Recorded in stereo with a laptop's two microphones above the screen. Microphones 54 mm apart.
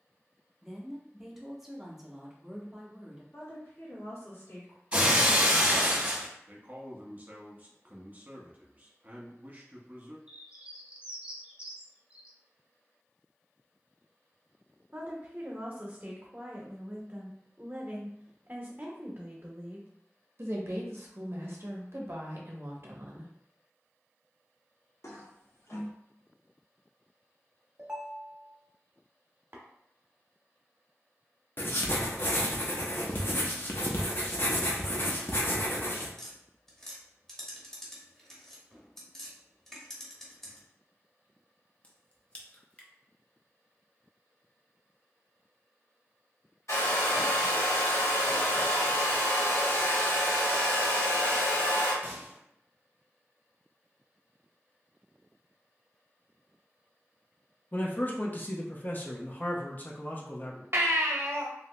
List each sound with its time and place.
0.6 s a woman speaking: 5° right (ahead or behind), 0.7 m
3.3 s a woman speaking: 60° left (ahead or behind), 1.9 m
4.9 s breaking glass: 20° right (ahead or behind), 1.3 m
6.5 s a man speaking: 30° right (ahead or behind), 1.1 m
10.3 s a bird: 20° right (ahead or behind), 0.5 m
14.9 s a woman speaking: 25° right (ahead or behind), 0.7 m
20.4 s a woman speaking: 50° right (ahead or behind), 0.6 m
25.0 s a toilet flushing: 60° left (ahead or behind), 0.9 m
27.8 s a ringtone: 20° right (ahead or behind), 1.2 m
29.5 s tapping: 45° right (ahead or behind), 0.8 m
31.6 s writing: 45° left (ahead or behind), 0.5 m
36.2 s tapping: 10° left (ahead or behind), 0.9 m
41.8 s a crack: 20° left (ahead or behind), 0.7 m
46.7 s a hair dryer: 70° left (ahead or behind), 1.8 m
52.0 s a gunshot: 40° right (ahead or behind), 0.7 m
57.7 s a man speaking: 35° left (ahead or behind), 0.8 m
60.7 s a baby crying: 50° right (ahead or behind), 0.7 m